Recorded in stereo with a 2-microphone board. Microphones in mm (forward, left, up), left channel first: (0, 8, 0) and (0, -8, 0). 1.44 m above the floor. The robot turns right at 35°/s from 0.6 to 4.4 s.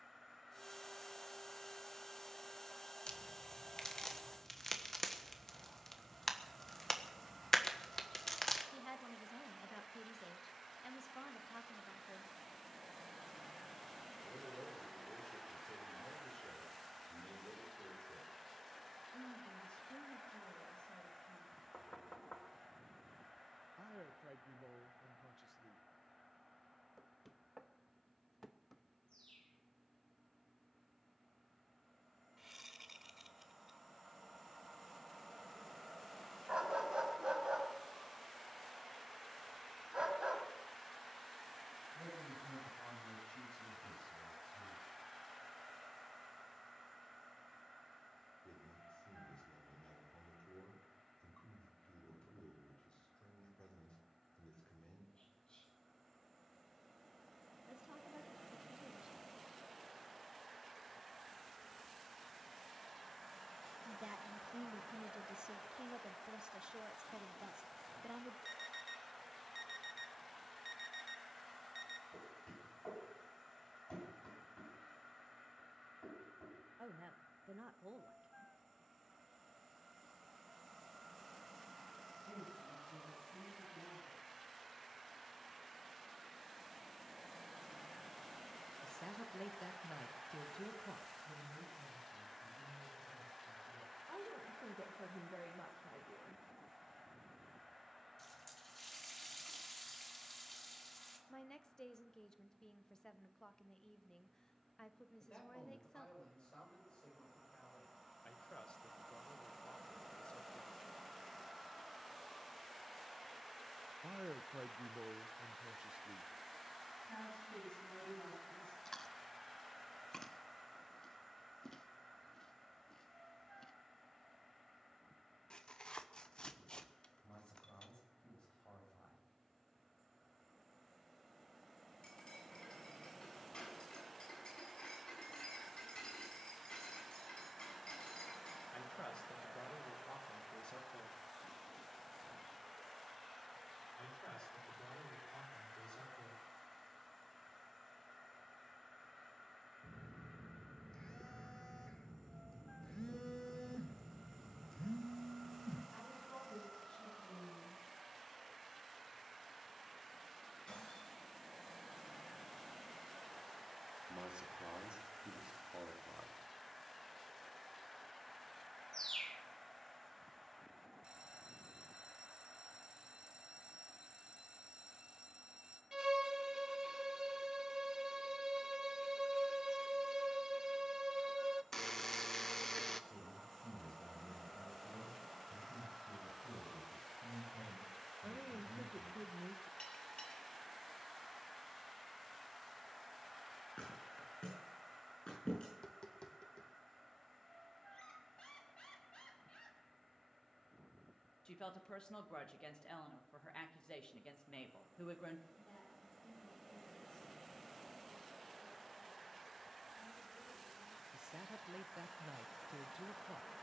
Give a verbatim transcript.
He had one of his own about Katie's age and was fond of talking about her. A little later, the airship was taken out of the shed and made ready for a trip. Imogen was truly thrilled at the sight of Katie. "Fire!" cried Guillaume unconsciously. Wiping the paint upon her cheeks and face last sweet. It might seem as though I never held a tour and could not do or tool with his strange presence and its command. Shh. Let's talk about the situation. That uncleanly image of the sea came up and thrust ashore its head and bust, but on the Oh no, they're not all like him. He sat up late that night till two o'clock. I don't think it hurt him very much, my dear. My next day's engagement being for seven o'clock in the evening, I put Missus Roylake's cell phone. Sounded the signal for Calais. I trust that the daughter will often kiss our flagship. "Fire!" cried Guillemot unconsciously. "Pass, please. Murder hospice." To my surprise, he was horrified. I trust that the daughter will often grace our flagship. I trust that the daughter will often grace our flagship. Alice Roberts, chief union. To my surprise, he was horrified. I don't think it could make it. She felt a personal grudge against Eleanor for her accusation against Mabel, who had grown that completely image came up and thrust ashore its head and bust, but on the day it did not. He sat up late that night till two o'clock.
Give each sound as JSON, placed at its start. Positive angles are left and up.
{"t": 3.1, "sound": "a crack", "side_deg": 65, "distance_m": 1.4}
{"t": 8.7, "sound": "a woman speaking", "side_deg": 10, "distance_m": 1.5}
{"t": 14.2, "sound": "a man speaking", "side_deg": 50, "distance_m": 5.5}
{"t": 19.1, "sound": "a woman speaking", "side_deg": 75, "distance_m": 2.5}
{"t": 21.7, "sound": "knocking", "side_deg": 65, "distance_m": 2.0}
{"t": 23.8, "sound": "a man speaking", "side_deg": -15, "distance_m": 0.9}
{"t": 27.0, "sound": "knocking", "side_deg": 5, "distance_m": 0.7}
{"t": 29.1, "sound": "a bird", "side_deg": 85, "distance_m": 9.0}
{"t": 32.4, "sound": "a whoosh", "side_deg": -15, "distance_m": 1.2}
{"t": 36.5, "sound": "a dog barking", "side_deg": -65, "distance_m": 4.0}
{"t": 42.0, "sound": "a man speaking", "side_deg": 60, "distance_m": 8.5}
{"t": 48.4, "sound": "a man speaking", "side_deg": 80, "distance_m": 5.0}
{"t": 55.1, "sound": "whispering", "side_deg": 55, "distance_m": 7.0}
{"t": 57.6, "sound": "a woman speaking", "side_deg": -65, "distance_m": 2.5}
{"t": 63.9, "sound": "a woman speaking", "side_deg": -60, "distance_m": 0.6}
{"t": 68.5, "sound": "an alarm", "side_deg": -5, "distance_m": 1.0}
{"t": 72.1, "sound": "knocking", "side_deg": 70, "distance_m": 9.5}
{"t": 76.8, "sound": "a woman speaking", "side_deg": -65, "distance_m": 0.8}
{"t": 82.2, "sound": "a woman speaking", "side_deg": 75, "distance_m": 10.0}
{"t": 88.8, "sound": "a man speaking", "side_deg": 30, "distance_m": 1.5}
{"t": 91.2, "sound": "a man speaking", "side_deg": 60, "distance_m": 8.0}
{"t": 94.1, "sound": "a woman speaking", "side_deg": 20, "distance_m": 1.7}
{"t": 98.2, "sound": "a running tap", "side_deg": 10, "distance_m": 2.0}
{"t": 101.3, "sound": "a woman speaking", "side_deg": 35, "distance_m": 0.9}
{"t": 105.2, "sound": "a man speaking", "side_deg": 85, "distance_m": 7.5}
{"t": 108.2, "sound": "a man speaking", "side_deg": 80, "distance_m": 1.3}
{"t": 114.0, "sound": "a man speaking", "side_deg": -60, "distance_m": 0.5}
{"t": 117.0, "sound": "a woman speaking", "side_deg": 60, "distance_m": 9.0}
{"t": 118.8, "sound": "chewing", "side_deg": 25, "distance_m": 0.9}
{"t": 125.5, "sound": "tearing paper", "side_deg": 65, "distance_m": 0.9}
{"t": 127.2, "sound": "a man speaking", "side_deg": 70, "distance_m": 6.0}
{"t": 132.0, "sound": "cutlery clinking", "side_deg": 65, "distance_m": 7.5}
{"t": 138.7, "sound": "a man speaking", "side_deg": 75, "distance_m": 1.8}
{"t": 144.0, "sound": "a man speaking", "side_deg": 60, "distance_m": 5.0}
{"t": 149.8, "sound": "a phone buzzing", "side_deg": 35, "distance_m": 1.3}
{"t": 155.9, "sound": "a woman speaking", "side_deg": 85, "distance_m": 9.0}
{"t": 160.7, "sound": "breaking glass", "side_deg": 80, "distance_m": 7.0}
{"t": 164.1, "sound": "a man speaking", "side_deg": -70, "distance_m": 2.5}
{"t": 168.9, "sound": "a bird", "side_deg": 35, "distance_m": 1.1}
{"t": 171.0, "sound": "a bell", "side_deg": -55, "distance_m": 1.5}
{"t": 175.9, "sound": "a violin", "side_deg": -40, "distance_m": 0.8}
{"t": 181.7, "sound": "a buzzer", "side_deg": 25, "distance_m": 0.9}
{"t": 183.1, "sound": "a man speaking", "side_deg": 55, "distance_m": 7.5}
{"t": 188.2, "sound": "a woman speaking", "side_deg": -70, "distance_m": 0.8}
{"t": 189.8, "sound": "a bell", "side_deg": 70, "distance_m": 2.5}
{"t": 193.8, "sound": "a thud", "side_deg": 60, "distance_m": 9.5}
{"t": 195.7, "sound": "tapping", "side_deg": 60, "distance_m": 1.8}
{"t": 197.9, "sound": "a squeak", "side_deg": 65, "distance_m": 3.0}
{"t": 201.4, "sound": "a woman speaking", "side_deg": 55, "distance_m": 1.8}
{"t": 205.5, "sound": "a woman speaking", "side_deg": 50, "distance_m": 6.0}
{"t": 211.1, "sound": "a man speaking", "side_deg": -45, "distance_m": 0.5}